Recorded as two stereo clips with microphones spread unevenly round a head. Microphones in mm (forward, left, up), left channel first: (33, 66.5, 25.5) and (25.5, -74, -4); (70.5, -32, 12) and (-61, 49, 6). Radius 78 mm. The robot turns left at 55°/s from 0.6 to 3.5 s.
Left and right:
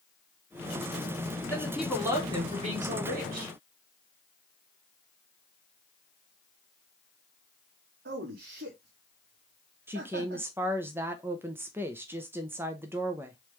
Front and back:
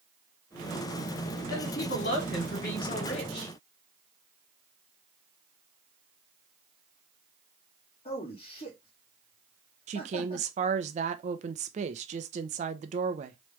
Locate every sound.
1.5 s a woman speaking: 10° left, 2 m; by 3.5 s 105° right, 2 m
8.1 s a man speaking: 90° right, 0.8 m
9.9 s a woman speaking: 165° right, 0.6 m